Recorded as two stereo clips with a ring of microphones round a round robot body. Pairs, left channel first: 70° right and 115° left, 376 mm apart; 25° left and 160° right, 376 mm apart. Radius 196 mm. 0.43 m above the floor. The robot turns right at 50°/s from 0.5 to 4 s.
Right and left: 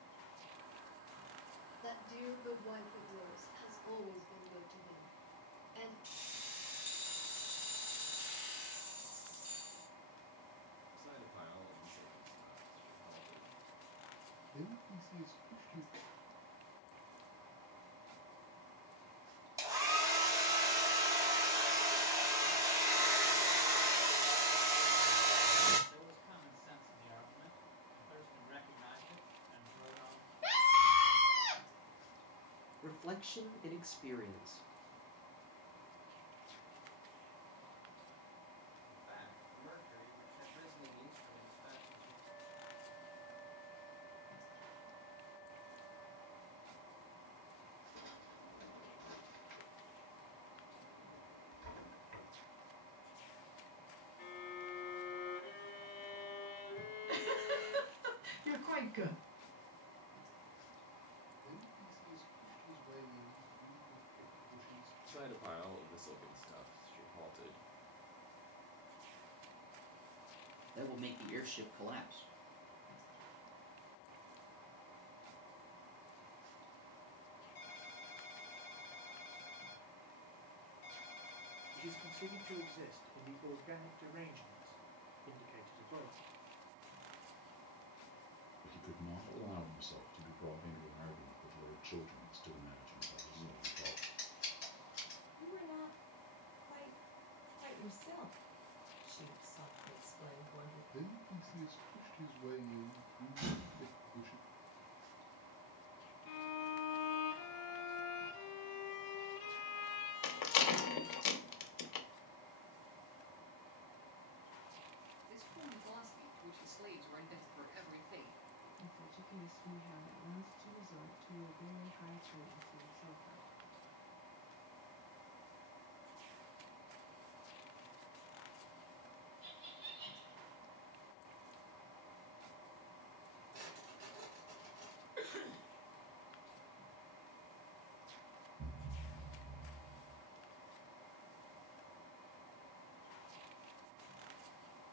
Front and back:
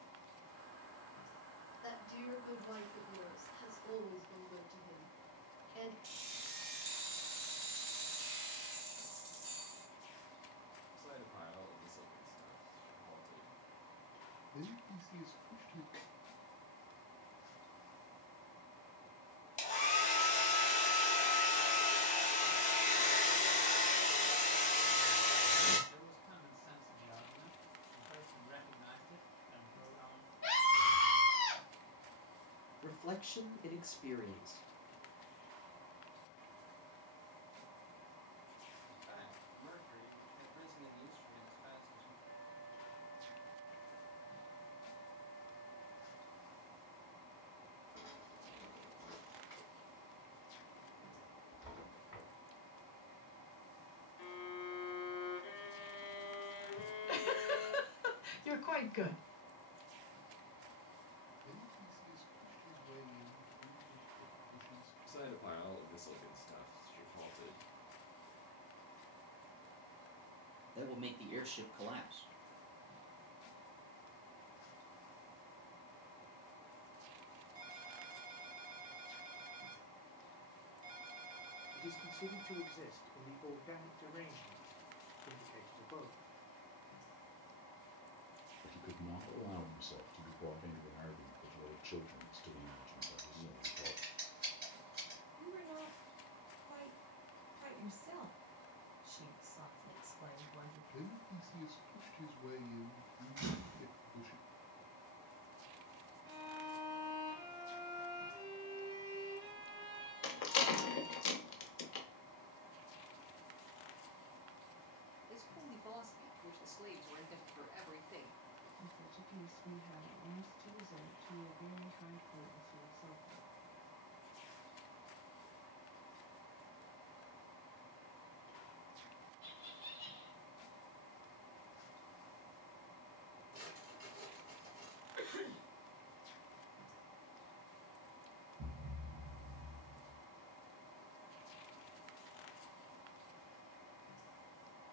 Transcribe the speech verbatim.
That dear good wife of yours has always been good to him. And decided to pile and shit and stuff. All good. Maybe P C is pushed too far. There was common sense in the argument. The person recognized it and rode on. Reflection in experience. In fact, Mercury had risen in the instrument as fast as you. You're quite good. Maybe P C has pushed his way in through the thick bushes. Beside a pile of the silken stuff, Strick halted. That will make the airship collapse. It is considered to exist in the organic derangement indicated above. He could not allow himself to be brought into an argument with Lord Chiltern, still imagining about his own thoughts. You were not quite, quite yourself, she softly exclaimed, wondering. Maybe P C has pushed his way in through the thick bushes. This phony philosophy to which the slaves were indebted for everything. In such a case, we had at once to resort to a very high potency sulfur.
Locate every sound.
1.8 s a woman speaking: 5° left, 1.8 m; by 5.9 s 115° left, 1.8 m
6.0 s keys jangling: 165° right, 1.1 m
10.9 s a man speaking: 130° left, 1.2 m
14.5 s a man speaking: 30° left, 1.1 m
15.9 s a snare drum: 50° left, 1.3 m
19.6 s a hair dryer: 45° left, 0.8 m
25.9 s a man speaking: 165° left, 2.5 m
30.4 s a scream: 35° left, 0.8 m
32.8 s a man speaking: 15° left, 0.8 m
38.9 s a man speaking: 155° left, 2 m
42.2 s a flute: 165° left, 1.1 m
47.9 s a drawer: 120° left, 1.4 m
54.2 s a violin: 5° right, 0.6 m
56.8 s a giggle: 50° left, 0.6 m
61.4 s a man speaking: 160° left, 1.9 m
65.0 s a man speaking: 30° left, 0.7 m
70.8 s a man speaking: 150° left, 0.9 m
77.5 s a ringtone: 90° right, 1.0 m
81.8 s a man speaking: 90° left, 0.8 m
88.6 s a man speaking: 25° right, 0.9 m
93.0 s scissors: 105° right, 1.6 m
95.4 s a woman speaking: 140° right, 1.3 m
100.9 s a man speaking: 30° left, 1.2 m
103.4 s a camera shutter: 140° left, 1.8 m
106.3 s a violin: 75° right, 0.5 m
110.2 s a rattle: 35° right, 0.5 m
115.3 s a man speaking: 130° left, 0.9 m
118.8 s a woman speaking: 45° right, 1.3 m
129.4 s laughter: 120° left, 1.9 m
133.5 s a drawer: 135° left, 1.5 m
135.2 s a cough: 175° left, 1.5 m
138.6 s a thud: 175° right, 1.3 m